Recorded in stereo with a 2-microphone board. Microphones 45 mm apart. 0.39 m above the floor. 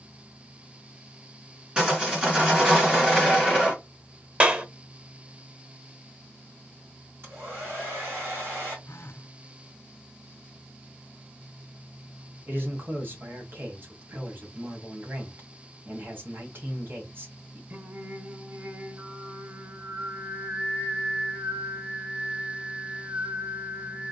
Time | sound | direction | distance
1.8 | sawing | 25° right (ahead or behind) | 2.5 m
4.4 | a clap | 30° right (ahead or behind) | 0.8 m
7.2 | a hair dryer | 60° right (ahead or behind) | 3 m
8.9 | a phone buzzing | 60° left (ahead or behind) | 0.9 m
12.5 | a man speaking | 50° right (ahead or behind) | 2 m
17.7 | singing | 50° right (ahead or behind) | 1.2 m